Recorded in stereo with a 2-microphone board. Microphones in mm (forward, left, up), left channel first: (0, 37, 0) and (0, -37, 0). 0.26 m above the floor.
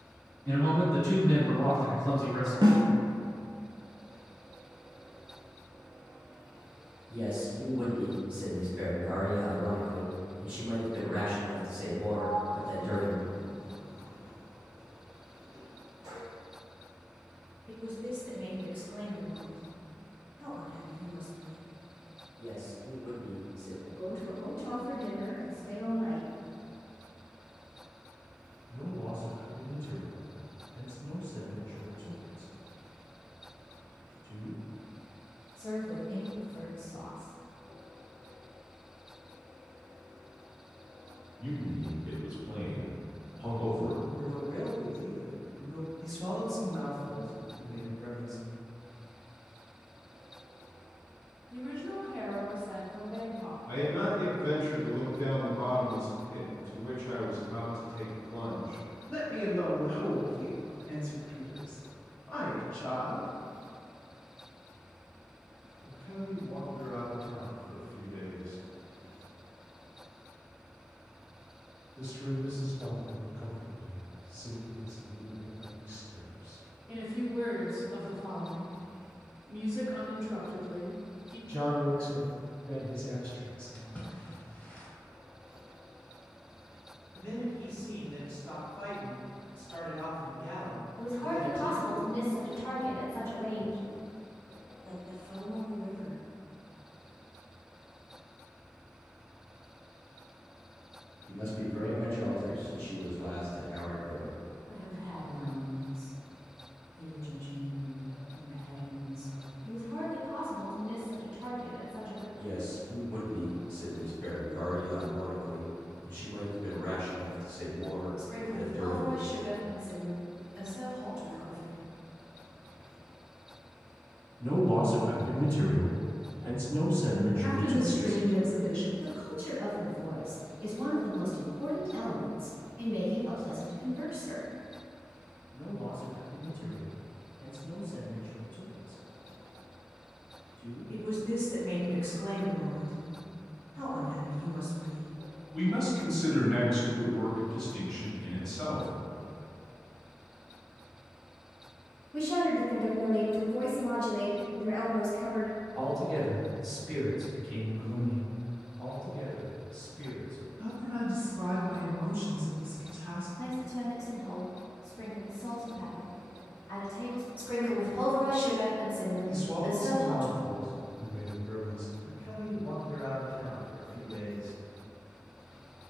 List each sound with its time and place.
0.5 s a man speaking: 20° left (ahead or behind), 1.6 m
2.6 s a snare drum: 90° right, 0.5 m
7.1 s a man speaking: 20° right (ahead or behind), 1.3 m
12.1 s a sliding door: 60° right (ahead or behind), 0.6 m
17.7 s a woman speaking: 30° right (ahead or behind), 1.1 m
22.4 s a man speaking: 35° left (ahead or behind), 1.4 m
23.8 s a woman speaking: 35° left (ahead or behind), 1.3 m
28.7 s a man speaking: 30° left (ahead or behind), 2.0 m
35.5 s a woman speaking: 15° left (ahead or behind), 1.6 m
41.4 s a man speaking: 20° right (ahead or behind), 1.1 m
44.0 s a woman speaking: 45° left (ahead or behind), 1.4 m
46.0 s a man speaking: centre (ahead or behind), 0.9 m
51.5 s a woman speaking: 20° right (ahead or behind), 1.1 m
53.7 s a man speaking: 35° left (ahead or behind), 1.6 m
59.1 s a woman speaking: 20° left (ahead or behind), 1.3 m
65.8 s a man speaking: 15° left (ahead or behind), 1.2 m
72.0 s a man speaking: 30° left (ahead or behind), 1.2 m
76.9 s a woman speaking: 10° right (ahead or behind), 1.4 m
81.5 s a man speaking: 20° left (ahead or behind), 1.9 m
83.8 s a splash: 20° left (ahead or behind), 0.5 m
87.1 s a man speaking: 25° left (ahead or behind), 1.5 m
91.0 s a woman speaking: 30° left (ahead or behind), 2.0 m
94.8 s a woman speaking: 30° left (ahead or behind), 1.8 m
101.3 s a man speaking: 25° left (ahead or behind), 1.7 m
104.7 s a woman speaking: 35° left (ahead or behind), 1.7 m
109.7 s a woman speaking: 15° right (ahead or behind), 1.8 m
112.4 s a man speaking: 30° left (ahead or behind), 1.9 m
118.2 s a woman speaking: 15° right (ahead or behind), 1.7 m
124.4 s a man speaking: 30° left (ahead or behind), 1.3 m
127.4 s a woman speaking: 20° left (ahead or behind), 1.0 m
129.0 s a woman speaking: 15° right (ahead or behind), 1.7 m
135.5 s a man speaking: 25° left (ahead or behind), 0.9 m
140.9 s a woman speaking: 35° left (ahead or behind), 1.8 m
145.5 s a man speaking: 5° left (ahead or behind), 1.0 m
152.1 s a woman speaking: 15° left (ahead or behind), 1.7 m
155.8 s a man speaking: centre (ahead or behind), 0.9 m
158.8 s a man speaking: 15° left (ahead or behind), 0.9 m
160.6 s a woman speaking: 30° right (ahead or behind), 1.1 m
163.4 s a woman speaking: 45° left (ahead or behind), 1.5 m
167.4 s a woman speaking: 25° right (ahead or behind), 1.2 m
169.2 s a man speaking: 20° left (ahead or behind), 1.4 m
172.0 s a man speaking: 45° left (ahead or behind), 1.4 m